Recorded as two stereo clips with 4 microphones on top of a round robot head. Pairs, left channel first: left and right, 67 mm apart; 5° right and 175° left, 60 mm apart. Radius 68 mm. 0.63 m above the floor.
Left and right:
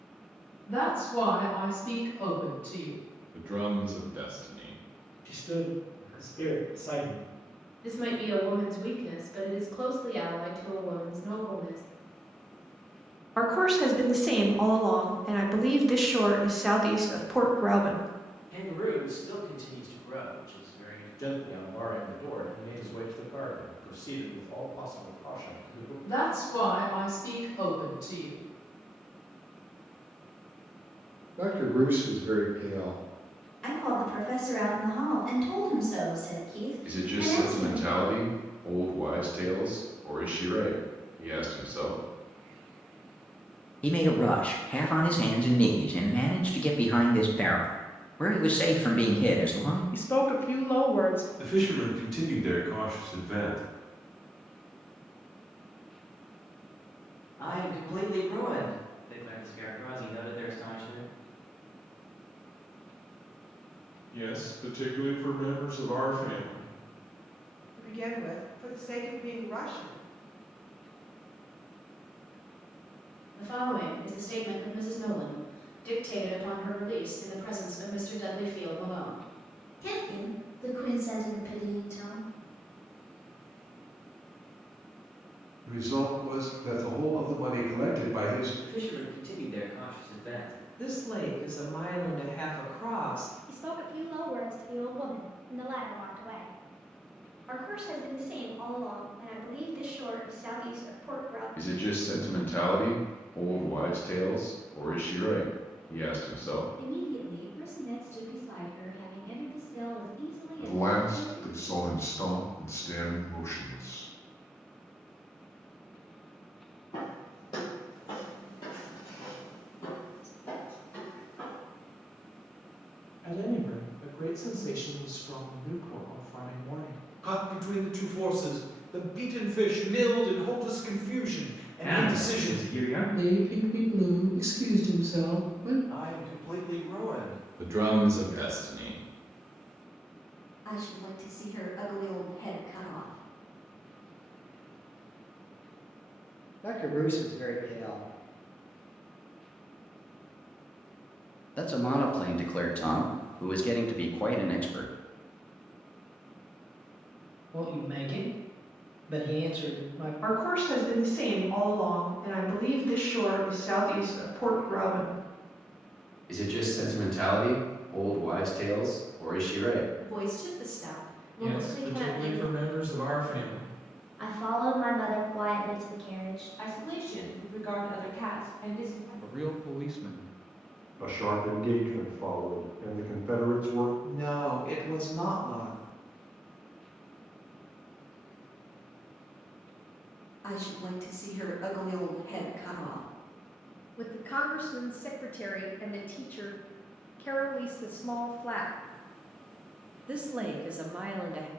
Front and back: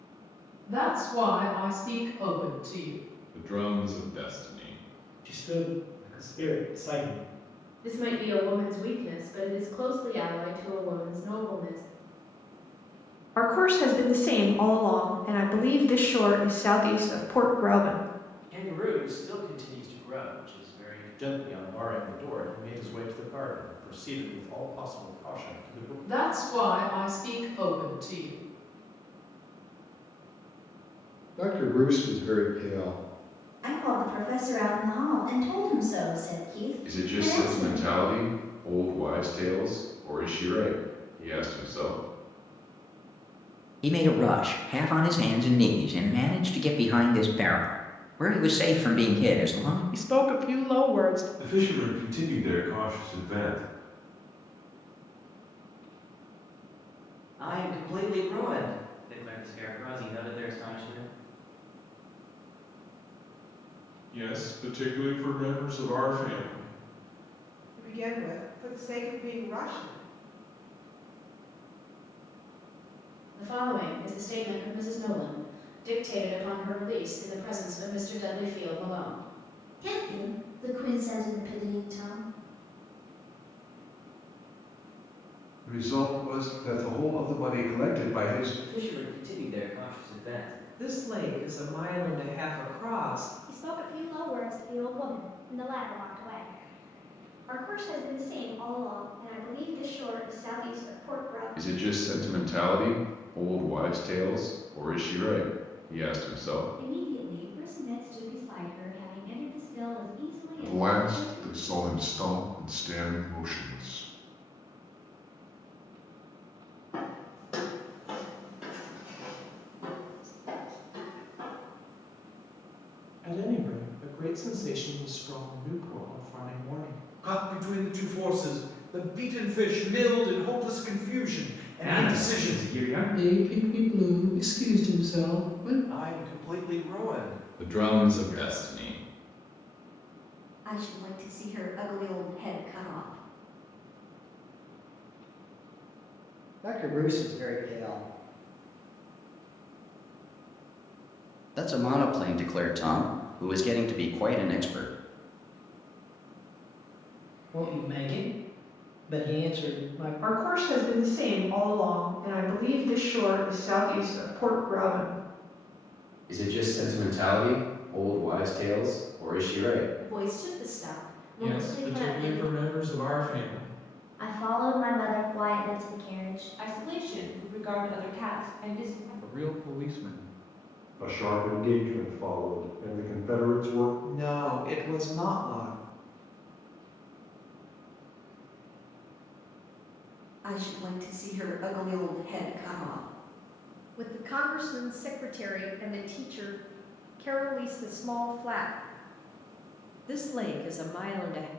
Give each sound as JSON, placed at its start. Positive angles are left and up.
{"t": 0.7, "sound": "a woman speaking", "azimuth_deg": 140, "distance_m": 1.5}
{"t": 3.3, "sound": "a man speaking", "azimuth_deg": -115, "distance_m": 0.6}
{"t": 5.2, "sound": "a man speaking", "azimuth_deg": 55, "distance_m": 1.0}
{"t": 7.8, "sound": "a woman speaking", "azimuth_deg": 175, "distance_m": 1.4}
{"t": 13.4, "sound": "a woman speaking", "azimuth_deg": 0, "distance_m": 0.6}
{"t": 18.5, "sound": "a man speaking", "azimuth_deg": 90, "distance_m": 1.8}
{"t": 21.2, "sound": "a man speaking", "azimuth_deg": 85, "distance_m": 1.0}
{"t": 26.0, "sound": "a woman speaking", "azimuth_deg": 85, "distance_m": 2.0}
{"t": 31.4, "sound": "a man speaking", "azimuth_deg": -80, "distance_m": 1.0}
{"t": 33.6, "sound": "a woman speaking", "azimuth_deg": 175, "distance_m": 2.0}
{"t": 36.9, "sound": "a man speaking", "azimuth_deg": -140, "distance_m": 1.0}
{"t": 43.8, "sound": "a man speaking", "azimuth_deg": 85, "distance_m": 0.5}
{"t": 49.9, "sound": "a woman speaking", "azimuth_deg": 85, "distance_m": 0.5}
{"t": 51.4, "sound": "a man speaking", "azimuth_deg": 180, "distance_m": 1.3}
{"t": 57.4, "sound": "a man speaking", "azimuth_deg": 110, "distance_m": 1.1}
{"t": 64.1, "sound": "a man speaking", "azimuth_deg": 85, "distance_m": 1.9}
{"t": 67.8, "sound": "a woman speaking", "azimuth_deg": 165, "distance_m": 1.3}
{"t": 73.4, "sound": "a woman speaking", "azimuth_deg": 155, "distance_m": 1.7}
{"t": 79.8, "sound": "a woman speaking", "azimuth_deg": 135, "distance_m": 1.9}
{"t": 85.7, "sound": "a man speaking", "azimuth_deg": -60, "distance_m": 1.1}
{"t": 88.6, "sound": "a man speaking", "azimuth_deg": 150, "distance_m": 1.8}
{"t": 90.8, "sound": "a woman speaking", "azimuth_deg": 145, "distance_m": 1.2}
{"t": 93.5, "sound": "a woman speaking", "azimuth_deg": -135, "distance_m": 0.7}
{"t": 97.5, "sound": "a woman speaking", "azimuth_deg": -165, "distance_m": 1.5}
{"t": 101.6, "sound": "a man speaking", "azimuth_deg": 90, "distance_m": 0.6}
{"t": 106.8, "sound": "a woman speaking", "azimuth_deg": 130, "distance_m": 1.9}
{"t": 110.6, "sound": "a man speaking", "azimuth_deg": 110, "distance_m": 0.8}
{"t": 116.9, "sound": "footsteps", "azimuth_deg": 55, "distance_m": 1.4}
{"t": 123.2, "sound": "a woman speaking", "azimuth_deg": 85, "distance_m": 1.4}
{"t": 127.2, "sound": "a man speaking", "azimuth_deg": 175, "distance_m": 1.7}
{"t": 131.8, "sound": "a man speaking", "azimuth_deg": 140, "distance_m": 0.7}
{"t": 133.2, "sound": "a woman speaking", "azimuth_deg": -100, "distance_m": 0.9}
{"t": 135.9, "sound": "a man speaking", "azimuth_deg": 95, "distance_m": 1.8}
{"t": 137.6, "sound": "a man speaking", "azimuth_deg": -65, "distance_m": 0.7}
{"t": 140.7, "sound": "a woman speaking", "azimuth_deg": 115, "distance_m": 1.1}
{"t": 146.6, "sound": "a man speaking", "azimuth_deg": 135, "distance_m": 0.8}
{"t": 151.6, "sound": "a man speaking", "azimuth_deg": 80, "distance_m": 0.5}
{"t": 157.5, "sound": "a man speaking", "azimuth_deg": -35, "distance_m": 0.9}
{"t": 160.2, "sound": "a woman speaking", "azimuth_deg": 150, "distance_m": 1.6}
{"t": 166.3, "sound": "a man speaking", "azimuth_deg": 170, "distance_m": 1.5}
{"t": 170.0, "sound": "a woman speaking", "azimuth_deg": 155, "distance_m": 1.4}
{"t": 171.4, "sound": "a man speaking", "azimuth_deg": -65, "distance_m": 1.0}
{"t": 174.2, "sound": "a woman speaking", "azimuth_deg": 10, "distance_m": 0.8}
{"t": 176.6, "sound": "a woman speaking", "azimuth_deg": 120, "distance_m": 1.5}
{"t": 179.2, "sound": "a man speaking", "azimuth_deg": -165, "distance_m": 0.5}
{"t": 181.0, "sound": "a man speaking", "azimuth_deg": -145, "distance_m": 1.5}
{"t": 184.0, "sound": "a woman speaking", "azimuth_deg": 55, "distance_m": 1.0}
{"t": 190.4, "sound": "a woman speaking", "azimuth_deg": 125, "distance_m": 1.2}
{"t": 194.0, "sound": "a woman speaking", "azimuth_deg": 135, "distance_m": 0.6}
{"t": 200.1, "sound": "a woman speaking", "azimuth_deg": -55, "distance_m": 0.6}